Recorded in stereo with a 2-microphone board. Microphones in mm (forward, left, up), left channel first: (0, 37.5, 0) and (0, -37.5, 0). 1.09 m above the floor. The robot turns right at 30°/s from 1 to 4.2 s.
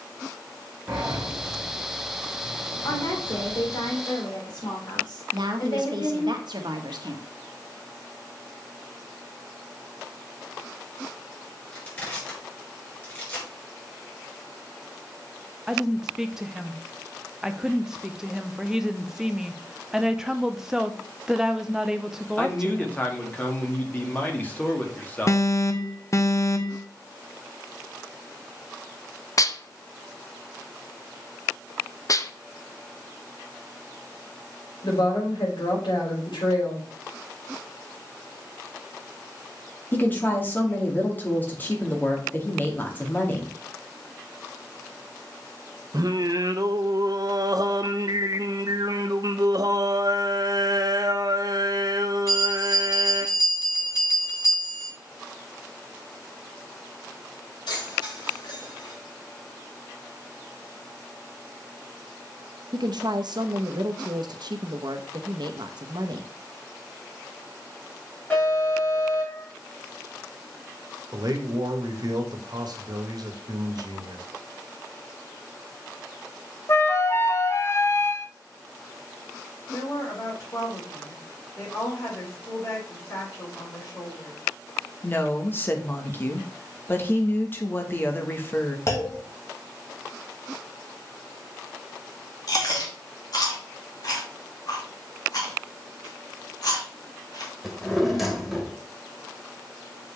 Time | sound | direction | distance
0.9 | a sliding door | 30° right | 3.5 m
2.8 | a woman speaking | 65° left | 3 m
5.3 | a woman speaking | 75° right (ahead or behind) | 1.2 m
11.7 | crushing | 25° left (ahead or behind) | 5.5 m
15.7 | a woman speaking | 5° right (ahead or behind) | 0.7 m
22.4 | a man speaking | 25° left (ahead or behind) | 1.9 m
25.3 | an alarm | 40° left (ahead or behind) | 0.8 m
29.4 | dishes clattering | 50° left (ahead or behind) | 0.6 m
34.8 | a woman speaking | 85° left | 3.5 m
39.9 | a woman speaking | 25° left (ahead or behind) | 1.9 m
45.9 | singing | 60° right (ahead or behind) | 0.6 m
52.3 | a bell | 45° left (ahead or behind) | 5.5 m
57.7 | keys jangling | 80° left | 3.5 m
62.7 | a woman speaking | 70° right (ahead or behind) | 0.9 m
68.3 | an alarm | 25° left (ahead or behind) | 4.5 m
71.1 | a man speaking | 65° right (ahead or behind) | 1.4 m
76.7 | a flute | 35° left (ahead or behind) | 0.7 m
79.7 | a woman speaking | 45° left (ahead or behind) | 4.5 m
85.0 | a woman speaking | 30° left (ahead or behind) | 1.3 m
88.9 | a clunk | 40° left (ahead or behind) | 1.7 m
92.5 | chewing | 55° left (ahead or behind) | 2 m
97.6 | a drawer | centre (ahead or behind) | 1.6 m